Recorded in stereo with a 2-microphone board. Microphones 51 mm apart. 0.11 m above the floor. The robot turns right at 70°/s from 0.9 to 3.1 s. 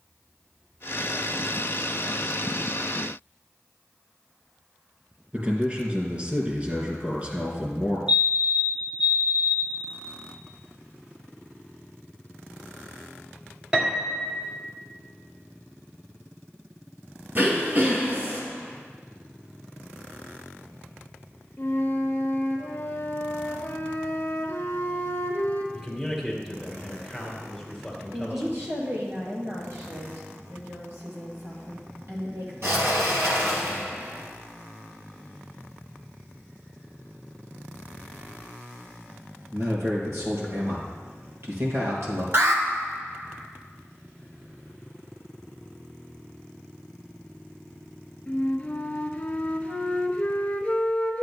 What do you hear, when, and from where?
5.3 s a man speaking: 25° right (ahead or behind), 2.5 m
8.1 s a fire alarm: 30° right (ahead or behind), 3 m
13.7 s a piano: 15° right (ahead or behind), 1.9 m
17.4 s throat clearing: 35° right (ahead or behind), 1.7 m
21.6 s a flute: 45° left (ahead or behind), 1.2 m
25.7 s a man speaking: 5° right (ahead or behind), 2 m
28.1 s a woman speaking: 50° right (ahead or behind), 2.5 m
32.6 s a sliding door: 60° right (ahead or behind), 2 m
39.5 s a man speaking: 60° right (ahead or behind), 3 m
42.3 s an alarm: 55° right (ahead or behind), 1.6 m
48.3 s a flute: 25° left (ahead or behind), 0.8 m